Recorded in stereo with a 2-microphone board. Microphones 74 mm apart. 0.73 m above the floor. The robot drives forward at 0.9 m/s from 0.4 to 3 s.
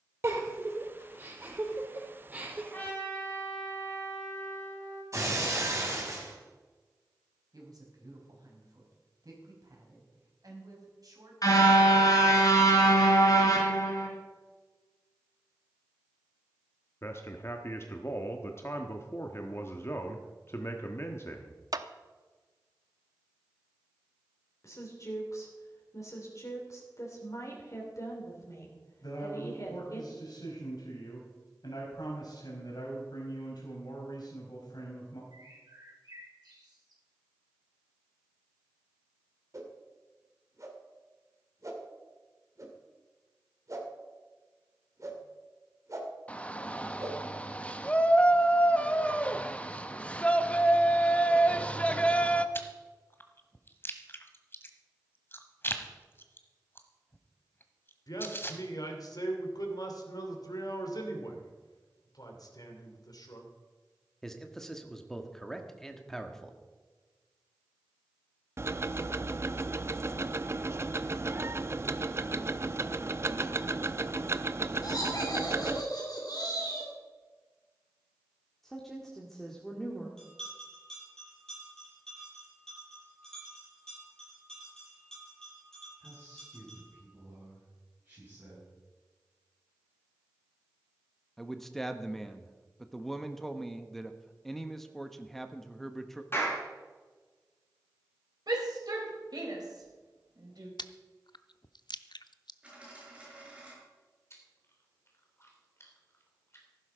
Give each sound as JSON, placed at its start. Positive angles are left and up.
{"t": 0.2, "sound": "a giggle", "side_deg": -40, "distance_m": 3.0}
{"t": 2.7, "sound": "a trumpet", "side_deg": 25, "distance_m": 5.5}
{"t": 5.1, "sound": "breaking glass", "side_deg": -45, "distance_m": 3.5}
{"t": 7.5, "sound": "a woman speaking", "side_deg": -60, "distance_m": 5.0}
{"t": 11.4, "sound": "a car horn", "side_deg": 55, "distance_m": 3.5}
{"t": 17.0, "sound": "a man speaking", "side_deg": 35, "distance_m": 1.1}
{"t": 21.7, "sound": "a clap", "side_deg": -60, "distance_m": 0.7}
{"t": 24.6, "sound": "a woman speaking", "side_deg": 45, "distance_m": 3.0}
{"t": 29.0, "sound": "a man speaking", "side_deg": 70, "distance_m": 4.0}
{"t": 35.3, "sound": "a bird", "side_deg": -75, "distance_m": 4.5}
{"t": 39.5, "sound": "a whoosh", "side_deg": -50, "distance_m": 2.0}
{"t": 46.3, "sound": "a shout", "side_deg": 20, "distance_m": 0.9}
{"t": 52.5, "sound": "chewing", "side_deg": 30, "distance_m": 1.3}
{"t": 58.1, "sound": "a man speaking", "side_deg": 60, "distance_m": 3.0}
{"t": 64.2, "sound": "a man speaking", "side_deg": 10, "distance_m": 1.5}
{"t": 68.6, "sound": "ticking", "side_deg": -40, "distance_m": 0.5}
{"t": 74.8, "sound": "laughter", "side_deg": 65, "distance_m": 2.5}
{"t": 78.6, "sound": "a woman speaking", "side_deg": 5, "distance_m": 1.7}
{"t": 80.2, "sound": "a bell", "side_deg": 10, "distance_m": 8.0}
{"t": 86.0, "sound": "a man speaking", "side_deg": -25, "distance_m": 7.5}
{"t": 91.4, "sound": "a man speaking", "side_deg": 5, "distance_m": 1.0}
{"t": 96.3, "sound": "a clap", "side_deg": 35, "distance_m": 7.0}
{"t": 98.5, "sound": "a shout", "side_deg": -70, "distance_m": 4.0}
{"t": 100.8, "sound": "chewing", "side_deg": 85, "distance_m": 0.6}
{"t": 102.6, "sound": "a dropped coin", "side_deg": -15, "distance_m": 5.5}
{"t": 104.3, "sound": "chewing", "side_deg": 40, "distance_m": 3.0}